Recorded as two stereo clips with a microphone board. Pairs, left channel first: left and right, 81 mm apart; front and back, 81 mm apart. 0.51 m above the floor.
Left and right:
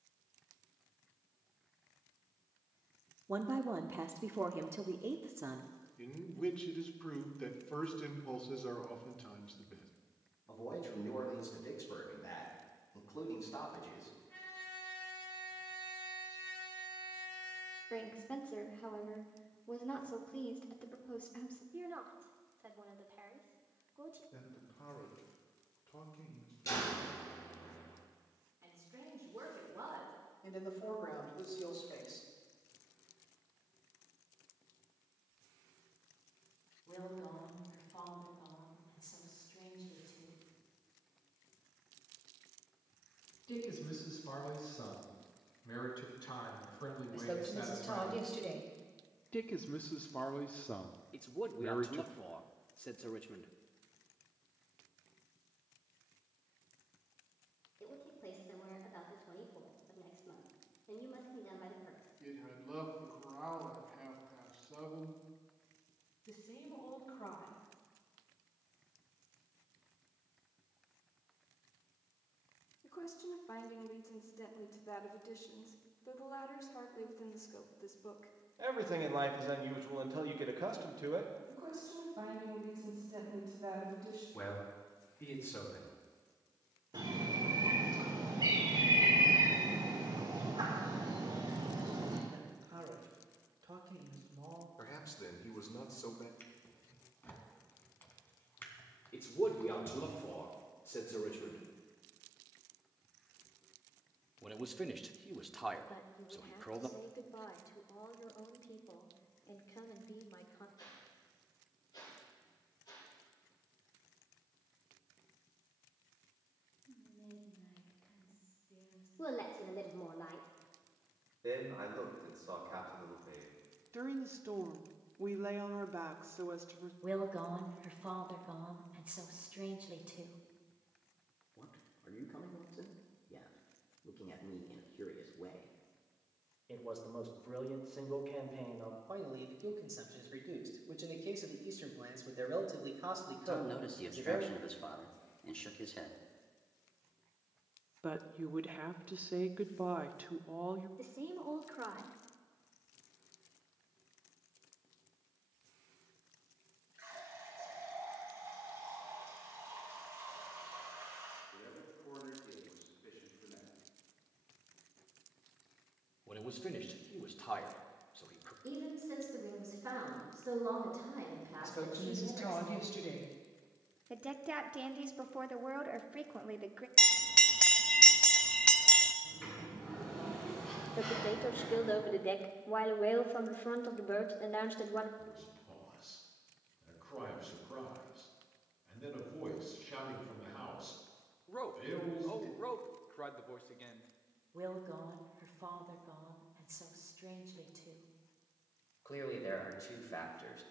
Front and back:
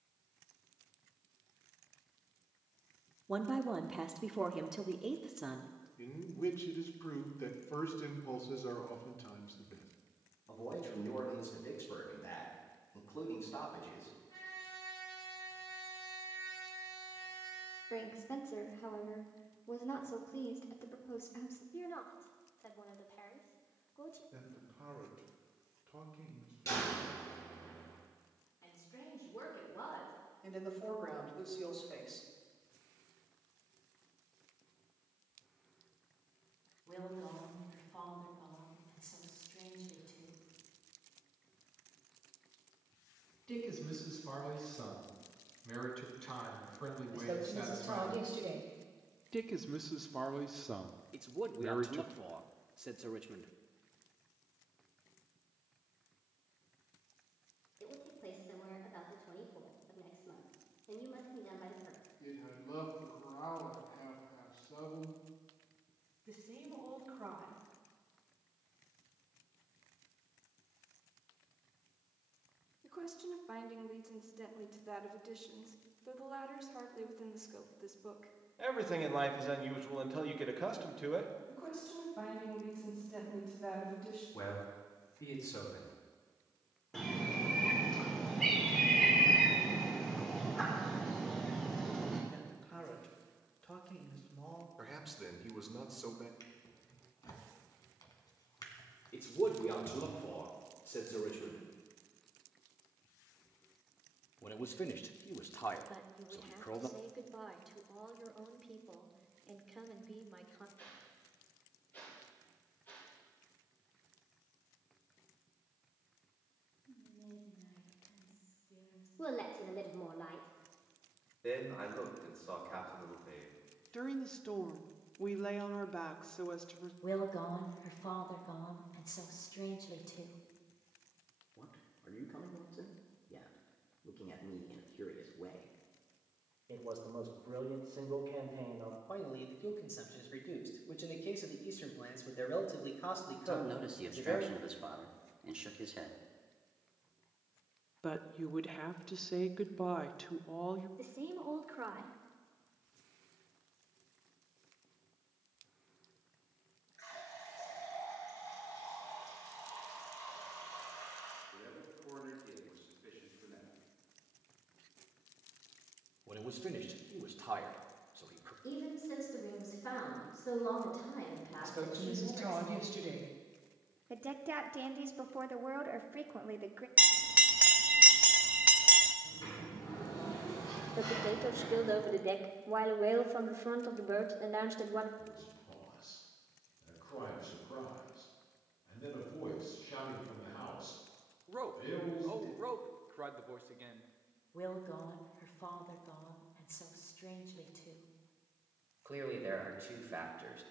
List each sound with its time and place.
3.3 s a woman speaking: 105° right, 0.8 m
6.0 s a man speaking: 20° left, 1.5 m
10.5 s a man speaking: 50° left, 3.5 m
14.3 s a trumpet: 30° left, 7 m
17.9 s a woman speaking: 30° left, 1.7 m
21.7 s a woman speaking: 40° right, 1.4 m
24.3 s a man speaking: 115° left, 2.5 m
26.6 s a door slam: 45° left, 7 m
28.6 s a woman speaking: 40° right, 5.5 m
30.4 s a woman speaking: 85° left, 3 m
36.9 s a woman speaking: 75° left, 5 m
43.5 s a man speaking: 80° left, 5.5 m
47.1 s a woman speaking: 170° left, 2 m
49.3 s a man speaking: 100° left, 0.6 m
51.1 s a man speaking: 125° left, 0.6 m
57.8 s a woman speaking: 50° left, 1.9 m
62.2 s a man speaking: 5° right, 3.5 m
66.3 s a woman speaking: 110° left, 3.5 m
72.8 s a woman speaking: 100° left, 1.6 m
78.6 s a man speaking: 95° right, 1.9 m
81.5 s a woman speaking: 85° right, 3.5 m
84.3 s a man speaking: 35° left, 3.5 m
86.9 s a bird: 85° right, 5.5 m
92.3 s a man speaking: 80° right, 3 m
94.8 s a man speaking: 95° left, 2.0 m
96.4 s a drawer: 30° left, 1.9 m
99.1 s a man speaking: 45° left, 1.8 m
104.4 s a man speaking: straight ahead, 0.9 m
105.9 s a woman speaking: 95° left, 1.4 m
110.8 s a whoosh: 60° left, 7 m
116.9 s whispering: 35° left, 2 m
119.2 s a woman speaking: 60° left, 1.0 m
121.4 s a man speaking: 80° right, 3 m
123.9 s a woman speaking: 75° right, 0.8 m
127.0 s a woman speaking: 20° right, 1.9 m
131.6 s a man speaking: 50° left, 1.3 m
136.7 s a man speaking: straight behind, 1.6 m
139.1 s a man speaking: 55° right, 2 m
143.4 s a man speaking: 130° left, 1.2 m
148.0 s a woman speaking: 75° right, 0.7 m
151.0 s a woman speaking: 135° right, 1.3 m
157.0 s a running tap: 35° right, 4.5 m
161.5 s a man speaking: 115° left, 5.5 m
166.3 s a man speaking: 150° left, 1.5 m
168.6 s a woman speaking: 40° right, 5 m
171.6 s a woman speaking: 135° left, 2.5 m
174.1 s a woman speaking: 150° right, 0.8 m
177.0 s a bell: 150° left, 0.8 m
179.2 s a sliding door: 5° left, 7 m
181.0 s a woman speaking: 145° left, 1.0 m
185.2 s a man speaking: straight ahead, 5.5 m
191.5 s a man speaking: 140° left, 0.9 m
194.5 s a woman speaking: 50° right, 1.9 m
199.1 s a man speaking: 125° left, 2.5 m